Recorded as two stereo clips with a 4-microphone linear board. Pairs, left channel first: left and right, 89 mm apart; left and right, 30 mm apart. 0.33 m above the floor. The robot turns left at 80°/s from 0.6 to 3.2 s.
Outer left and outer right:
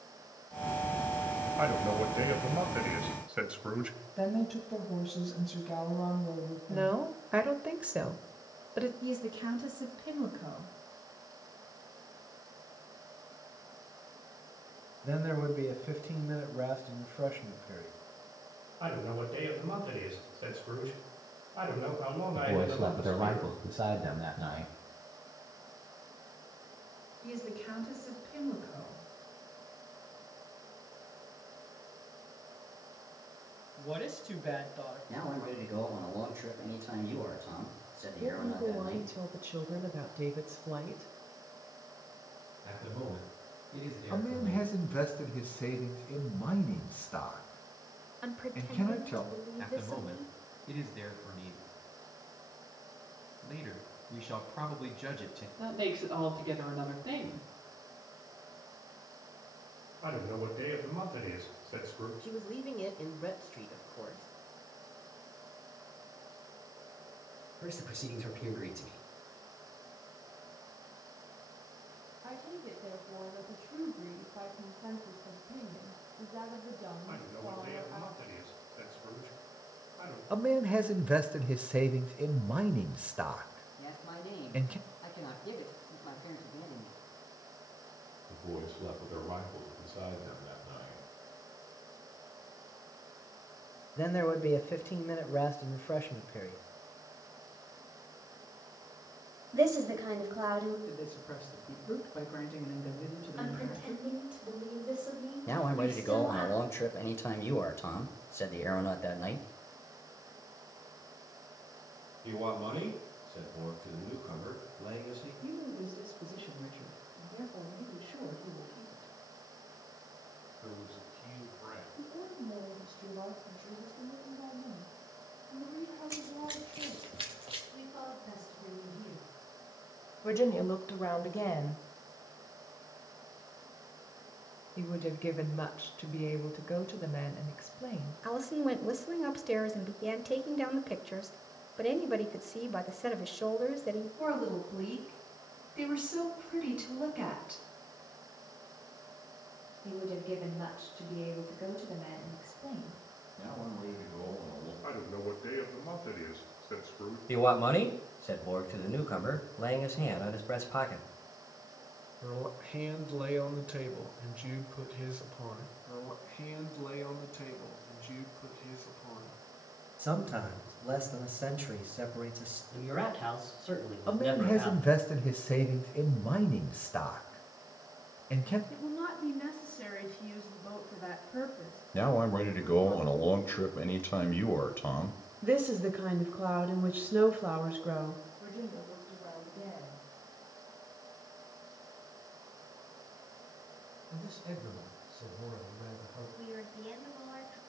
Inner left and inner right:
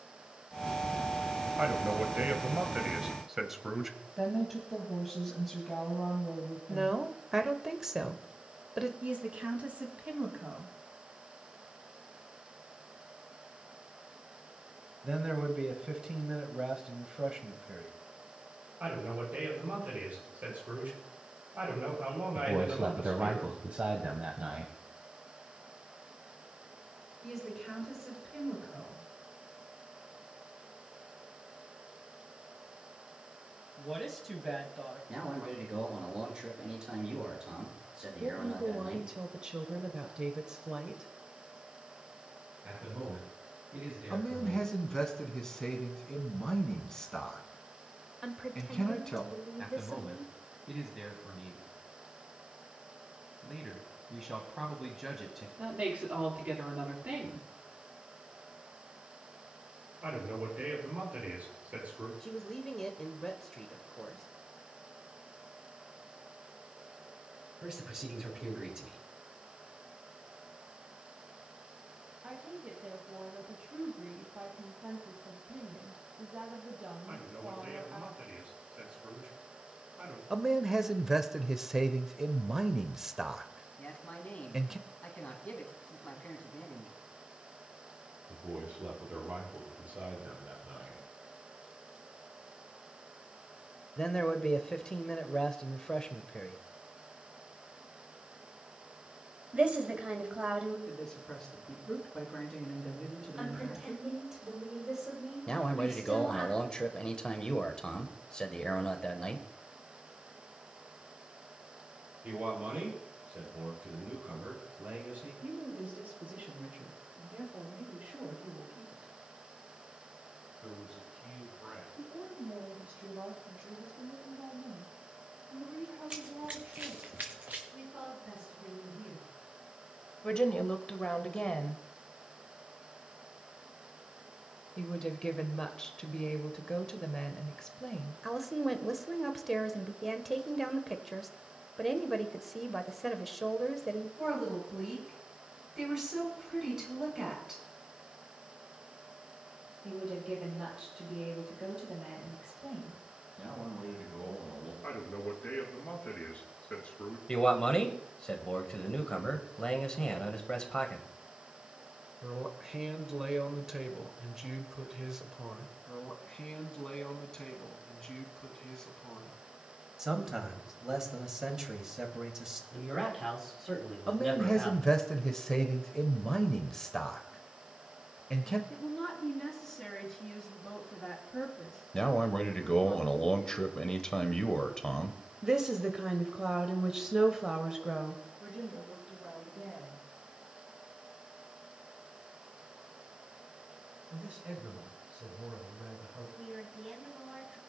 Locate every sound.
1.6 s a man speaking: 35° right, 1.4 m; by 4.0 s 165° right, 1.4 m
4.2 s a woman speaking: centre (ahead or behind), 2 m
6.7 s a woman speaking: 15° right (ahead or behind), 0.9 m
9.0 s a woman speaking: 60° right (ahead or behind), 2 m
15.0 s a man speaking: 30° right (ahead or behind), 1.5 m
18.8 s a man speaking: 70° right (ahead or behind), 7.5 m
22.4 s a man speaking: 55° right (ahead or behind), 1.4 m
27.2 s a woman speaking: 5° right (ahead or behind), 6 m
33.8 s a woman speaking: 5° right (ahead or behind), 1.9 m
35.1 s a man speaking: 30° right (ahead or behind), 4.5 m
38.2 s a woman speaking: 30° right (ahead or behind), 1.0 m
42.6 s a man speaking: 55° right (ahead or behind), 6.5 m
44.1 s a man speaking: 20° left (ahead or behind), 2.5 m
48.2 s a woman speaking: 10° right (ahead or behind), 0.8 m
49.6 s a man speaking: 5° right (ahead or behind), 1.8 m
55.6 s a woman speaking: 60° right (ahead or behind), 6 m
60.0 s a man speaking: 60° right (ahead or behind), 6 m
62.2 s a man speaking: 15° left (ahead or behind), 1.0 m
67.6 s a man speaking: 30° right (ahead or behind), 5 m
72.2 s a woman speaking: 45° right (ahead or behind), 1.8 m
77.1 s a man speaking: 55° right (ahead or behind), 3.5 m
80.3 s a man speaking: 15° right (ahead or behind), 0.8 m
83.8 s a man speaking: 65° left (ahead or behind), 2.5 m
88.3 s a man speaking: 80° right, 6 m
94.0 s a man speaking: 30° left (ahead or behind), 1.0 m
99.5 s a woman speaking: 45° right (ahead or behind), 2 m
100.9 s a man speaking: 25° left (ahead or behind), 4 m
103.4 s a woman speaking: 15° right (ahead or behind), 7.5 m
105.5 s a man speaking: 30° left (ahead or behind), 1.2 m
112.2 s a man speaking: 70° right (ahead or behind), 6.5 m
115.4 s a woman speaking: 80° right, 6 m
120.6 s a man speaking: 15° right (ahead or behind), 6 m
122.0 s a woman speaking: 65° right (ahead or behind), 8.5 m
126.1 s running footsteps: 35° right (ahead or behind), 1.4 m; by 127.6 s 85° right, 2.5 m
127.7 s a woman speaking: 50° right (ahead or behind), 8.5 m
130.2 s a woman speaking: 35° left (ahead or behind), 1.2 m
134.8 s a woman speaking: 25° left (ahead or behind), 1.1 m
138.2 s a woman speaking: centre (ahead or behind), 1.1 m
144.2 s a woman speaking: 15° right (ahead or behind), 6.5 m
149.8 s a woman speaking: 30° right (ahead or behind), 9 m
153.4 s a man speaking: 25° right (ahead or behind), 8.5 m
154.8 s a man speaking: 50° left (ahead or behind), 4 m
157.3 s a man speaking: 30° left (ahead or behind), 1.4 m
162.2 s a man speaking: 15° right (ahead or behind), 1.0 m
165.9 s a man speaking: 25° left (ahead or behind), 2.5 m
170.0 s a man speaking: 20° right (ahead or behind), 1.9 m
172.7 s a man speaking: 5° right (ahead or behind), 3.5 m
174.1 s a man speaking: 20° left (ahead or behind), 1.0 m
178.7 s a woman speaking: 5° left (ahead or behind), 3 m
181.9 s a man speaking: 25° left (ahead or behind), 1.1 m
185.4 s a woman speaking: 20° right (ahead or behind), 1.1 m
188.4 s a woman speaking: 40° right (ahead or behind), 4 m
194.1 s a man speaking: 65° right (ahead or behind), 6.5 m
196.4 s a woman speaking: 5° right (ahead or behind), 5 m